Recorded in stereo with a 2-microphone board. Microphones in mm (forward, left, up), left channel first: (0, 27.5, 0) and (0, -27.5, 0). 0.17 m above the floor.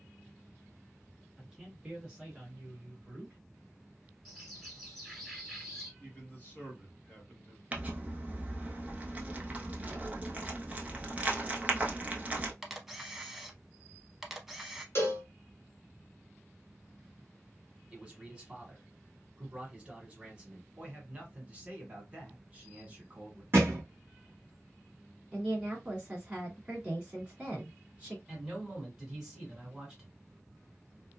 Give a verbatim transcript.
I can't bear the sight on you, you brute. Even the servant happened to... It was Rita's father, who brought his daughter's ransom in. Boy, have nothing to say about that, she answered coldly. Indianapolis has had her day since then. She... At no moment did he see that I watched him.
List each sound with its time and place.
1.4 s a man speaking: 10° right (ahead or behind), 2.0 m; by 3.4 s 35° right (ahead or behind), 1.7 m
4.2 s a bird: centre (ahead or behind), 1.4 m
6.0 s a man speaking: 25° left (ahead or behind), 1.6 m
7.7 s crumpling: 25° right (ahead or behind), 0.7 m
12.6 s a camera shutter: 5° right (ahead or behind), 0.6 m
14.9 s a cowbell: 40° left (ahead or behind), 1.6 m
17.9 s a man speaking: 20° right (ahead or behind), 1.0 m
20.8 s a man speaking: 25° right (ahead or behind), 1.1 m
23.5 s a thud: 45° right (ahead or behind), 1.1 m
25.3 s a woman speaking: 20° right (ahead or behind), 2 m
28.3 s a man speaking: 10° right (ahead or behind), 1.9 m